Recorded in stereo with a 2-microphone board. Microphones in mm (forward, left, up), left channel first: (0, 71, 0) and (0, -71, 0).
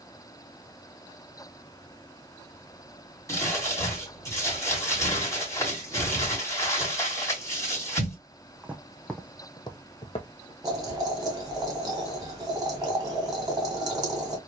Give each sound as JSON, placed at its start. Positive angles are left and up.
{"t": 3.3, "sound": "crumpling", "side_deg": 20, "distance_m": 2.5}
{"t": 8.6, "sound": "footsteps", "side_deg": -10, "distance_m": 0.8}
{"t": 10.6, "sound": "boiling", "side_deg": -30, "distance_m": 1.8}